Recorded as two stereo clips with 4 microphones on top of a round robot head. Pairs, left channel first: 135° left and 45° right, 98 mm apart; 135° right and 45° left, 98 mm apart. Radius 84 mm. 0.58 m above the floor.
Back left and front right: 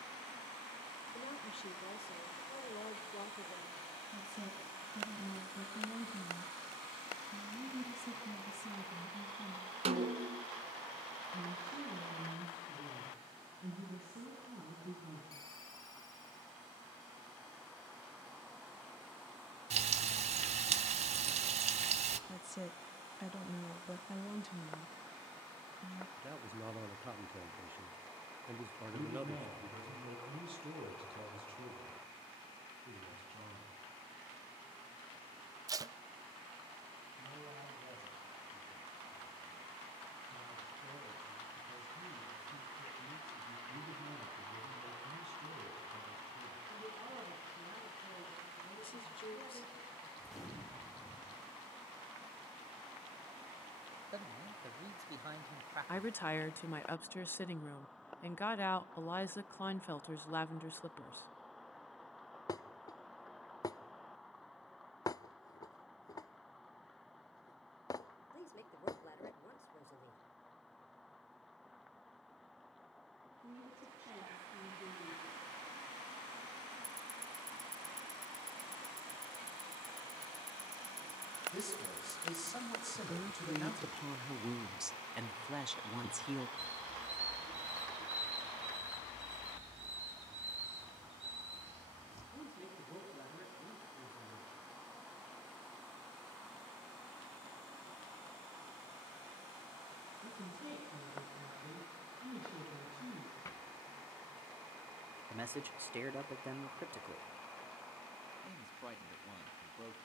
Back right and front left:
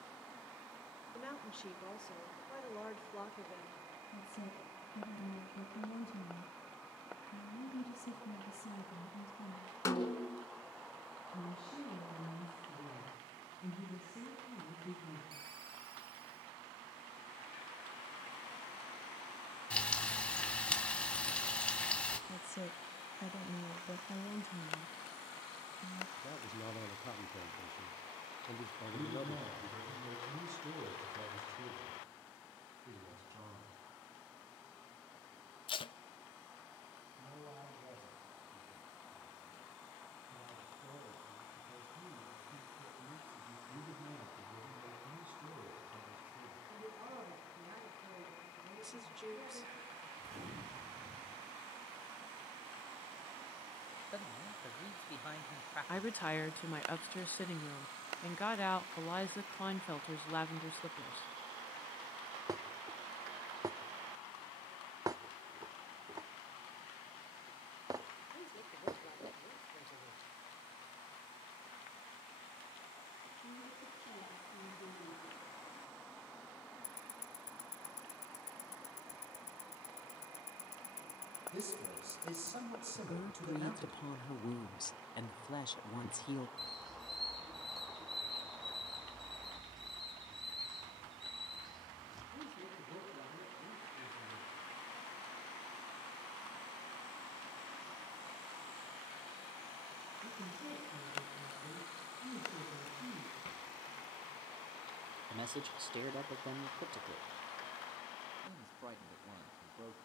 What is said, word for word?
The mountain sheep also, quite a large flock of them. That's it. I don't know what they're doing. Now I'm going to sit there beside them and talk. And I'm sure you'll learn today, and you will see how it begins. That's it. I don't know, but I want to know. That was not on a cotton plantation. It was part of another one. There was any story to tell us true. True, that's John. No, I wasn't. My story, because he was too quick to be good enough to give me any story to tell us true. We all tonight told Missus Jukes. Suddenly, the roots behind him cracked. I retired to my upstairs sitting room and got out Eliza Kleinfelter's lavender slippers. This place is somewhat similar to the mountain upon her wounds, and the flesh at once healed. The message stared up at them cryptically. Things brightened at once and broke.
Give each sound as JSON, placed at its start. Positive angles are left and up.
{"t": 1.1, "sound": "a woman speaking", "azimuth_deg": 145, "distance_m": 2.5}
{"t": 4.1, "sound": "a woman speaking", "azimuth_deg": -115, "distance_m": 6.5}
{"t": 9.8, "sound": "a snare drum", "azimuth_deg": -70, "distance_m": 1.4}
{"t": 11.3, "sound": "a woman speaking", "azimuth_deg": -55, "distance_m": 8.5}
{"t": 15.3, "sound": "a ringtone", "azimuth_deg": 80, "distance_m": 3.5}
{"t": 19.7, "sound": "frying", "azimuth_deg": -55, "distance_m": 1.2}
{"t": 22.3, "sound": "a woman speaking", "azimuth_deg": -135, "distance_m": 1.2}
{"t": 26.2, "sound": "a man speaking", "azimuth_deg": -110, "distance_m": 0.8}
{"t": 28.9, "sound": "a man speaking", "azimuth_deg": -15, "distance_m": 6.5}
{"t": 35.7, "sound": "tape being pulled", "azimuth_deg": -100, "distance_m": 0.5}
{"t": 37.2, "sound": "a man speaking", "azimuth_deg": -25, "distance_m": 5.5}
{"t": 43.7, "sound": "a man speaking", "azimuth_deg": -30, "distance_m": 5.5}
{"t": 46.7, "sound": "a woman speaking", "azimuth_deg": -5, "distance_m": 8.0}
{"t": 48.8, "sound": "a woman speaking", "azimuth_deg": 130, "distance_m": 2.5}
{"t": 50.2, "sound": "a gunshot", "azimuth_deg": 45, "distance_m": 4.5}
{"t": 54.1, "sound": "a man speaking", "azimuth_deg": -70, "distance_m": 0.9}
{"t": 55.9, "sound": "a woman speaking", "azimuth_deg": 175, "distance_m": 0.7}
{"t": 62.5, "sound": "dishes clattering", "azimuth_deg": 90, "distance_m": 0.6}
{"t": 68.3, "sound": "a woman speaking", "azimuth_deg": -160, "distance_m": 2.0}
{"t": 73.4, "sound": "a woman speaking", "azimuth_deg": -105, "distance_m": 9.0}
{"t": 76.8, "sound": "ticking", "azimuth_deg": -135, "distance_m": 5.0}
{"t": 81.5, "sound": "a man speaking", "azimuth_deg": 45, "distance_m": 5.0}
{"t": 83.0, "sound": "a woman speaking", "azimuth_deg": -125, "distance_m": 0.8}
{"t": 86.6, "sound": "a squeak", "azimuth_deg": -45, "distance_m": 6.0}
{"t": 92.3, "sound": "a woman speaking", "azimuth_deg": 30, "distance_m": 9.0}
{"t": 100.2, "sound": "a woman speaking", "azimuth_deg": -10, "distance_m": 9.5}
{"t": 103.5, "sound": "a cupboard door", "azimuth_deg": -165, "distance_m": 3.0}
{"t": 105.3, "sound": "a man speaking", "azimuth_deg": 20, "distance_m": 1.1}
{"t": 108.4, "sound": "a man speaking", "azimuth_deg": 50, "distance_m": 1.2}